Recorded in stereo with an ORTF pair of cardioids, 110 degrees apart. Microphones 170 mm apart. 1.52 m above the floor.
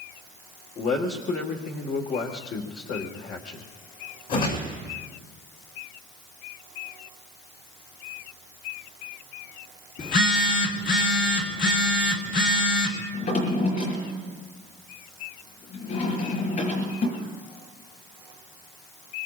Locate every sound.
0.8 s a man speaking: 50° left, 1.7 m
4.3 s a whoosh: 60° left, 7 m
10.0 s a phone buzzing: 55° left, 1.9 m
13.1 s a drawer: 50° left, 6.5 m